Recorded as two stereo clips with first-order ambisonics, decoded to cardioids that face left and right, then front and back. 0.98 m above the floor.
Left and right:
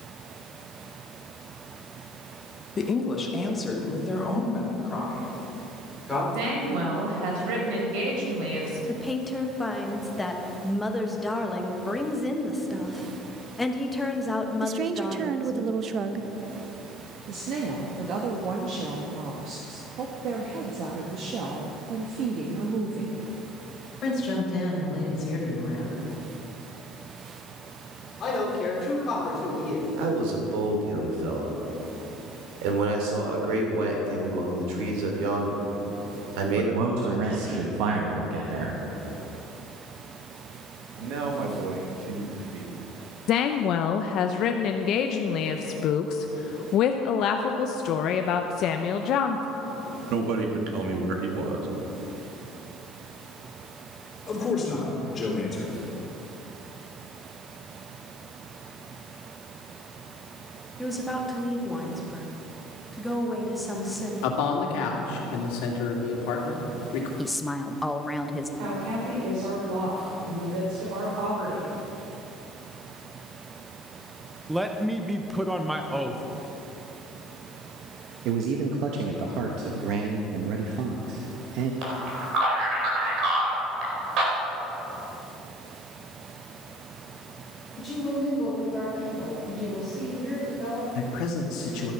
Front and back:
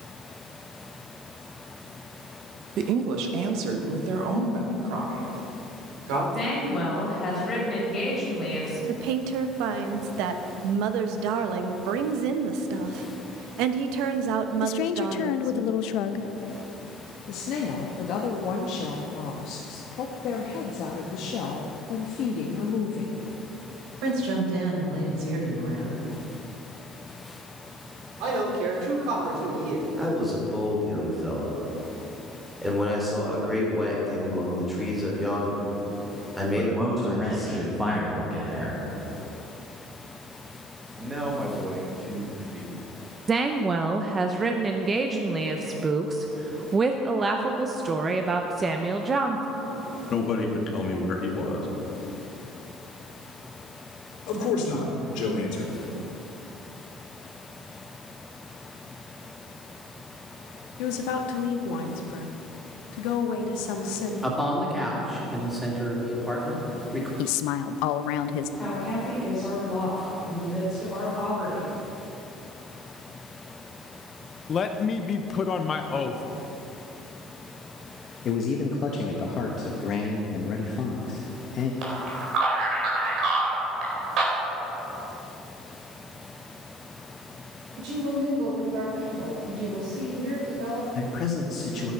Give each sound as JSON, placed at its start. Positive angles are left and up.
{"t": 2.8, "sound": "a woman speaking", "azimuth_deg": 145, "distance_m": 0.9}
{"t": 6.3, "sound": "a woman speaking", "azimuth_deg": -70, "distance_m": 4.0}
{"t": 8.9, "sound": "a woman speaking", "azimuth_deg": 175, "distance_m": 1.0}
{"t": 14.6, "sound": "a woman speaking", "azimuth_deg": -35, "distance_m": 0.6}
{"t": 17.3, "sound": "a woman speaking", "azimuth_deg": -45, "distance_m": 1.1}
{"t": 24.0, "sound": "a woman speaking", "azimuth_deg": 155, "distance_m": 4.0}
{"t": 28.2, "sound": "a man speaking", "azimuth_deg": 155, "distance_m": 3.5}
{"t": 30.0, "sound": "a man speaking", "azimuth_deg": -90, "distance_m": 2.5}
{"t": 36.6, "sound": "a man speaking", "azimuth_deg": -95, "distance_m": 1.2}
{"t": 41.0, "sound": "a man speaking", "azimuth_deg": -105, "distance_m": 1.8}
{"t": 43.3, "sound": "a woman speaking", "azimuth_deg": 115, "distance_m": 0.5}
{"t": 50.1, "sound": "a man speaking", "azimuth_deg": -60, "distance_m": 1.7}
{"t": 54.3, "sound": "a man speaking", "azimuth_deg": 20, "distance_m": 3.0}
{"t": 60.8, "sound": "a woman speaking", "azimuth_deg": 0, "distance_m": 1.5}
{"t": 64.2, "sound": "a man speaking", "azimuth_deg": 90, "distance_m": 2.0}
{"t": 67.2, "sound": "a woman speaking", "azimuth_deg": 5, "distance_m": 0.7}
{"t": 68.6, "sound": "a woman speaking", "azimuth_deg": -95, "distance_m": 2.5}
{"t": 74.5, "sound": "a man speaking", "azimuth_deg": -10, "distance_m": 0.5}
{"t": 78.2, "sound": "a man speaking", "azimuth_deg": -55, "distance_m": 0.9}
{"t": 81.8, "sound": "a man speaking", "azimuth_deg": -135, "distance_m": 4.5}
{"t": 87.8, "sound": "a woman speaking", "azimuth_deg": -175, "distance_m": 5.0}
{"t": 91.0, "sound": "a man speaking", "azimuth_deg": 55, "distance_m": 1.4}